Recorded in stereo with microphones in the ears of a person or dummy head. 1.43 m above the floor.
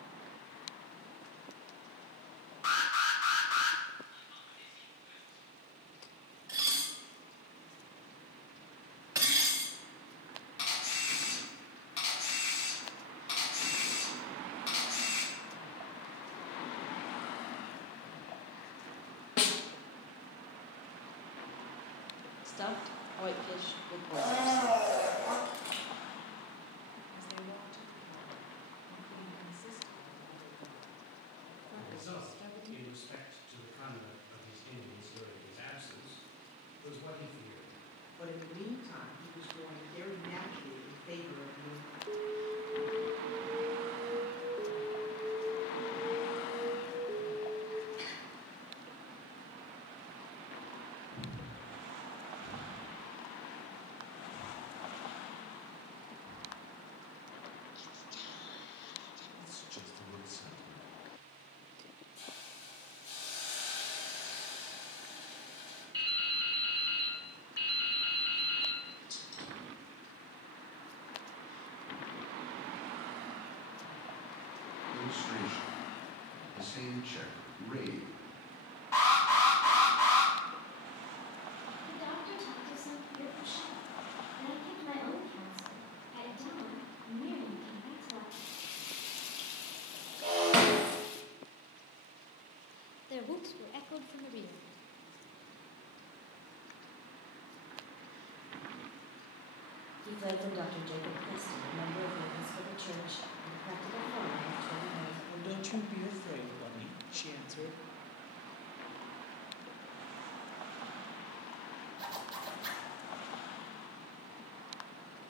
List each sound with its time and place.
2.6 s an alarm: 75° left (ahead or behind), 1.2 m
4.1 s whispering: 50° left (ahead or behind), 2 m
6.5 s dishes clattering: 20° right (ahead or behind), 0.8 m
10.6 s a camera shutter: 30° left (ahead or behind), 2.5 m
19.4 s a snare drum: 40° left (ahead or behind), 0.8 m
22.4 s a woman speaking: 20° left (ahead or behind), 0.8 m
24.1 s a blender: 20° right (ahead or behind), 1.5 m
25.4 s crushing: 20° right (ahead or behind), 0.9 m
27.1 s a woman speaking: 65° left (ahead or behind), 0.8 m
31.8 s a man speaking: 80° left, 1.6 m
38.2 s a woman speaking: 10° left (ahead or behind), 2.5 m
42.1 s an alarm: 10° right (ahead or behind), 0.8 m
47.9 s cutlery clinking: 15° left (ahead or behind), 3 m
51.1 s breathing: 55° left (ahead or behind), 3 m
57.8 s whispering: 65° left (ahead or behind), 1.0 m
59.4 s a man speaking: 80° left, 1.5 m
62.1 s a hiss: 45° left (ahead or behind), 3 m
65.9 s dripping: 25° right (ahead or behind), 0.9 m
69.1 s a gunshot: 80° left, 3 m
74.9 s a man speaking: centre (ahead or behind), 2.5 m
78.9 s an alarm: 15° left (ahead or behind), 1.8 m
81.9 s a woman speaking: 35° left (ahead or behind), 2.5 m
88.3 s frying: 75° left (ahead or behind), 1.0 m
90.2 s breaking glass: 25° right (ahead or behind), 1.2 m
93.1 s a woman speaking: 60° left (ahead or behind), 0.6 m
100.0 s a woman speaking: 25° right (ahead or behind), 1.1 m
105.3 s a woman speaking: 45° left (ahead or behind), 0.9 m
112.0 s a zipper: 25° right (ahead or behind), 0.8 m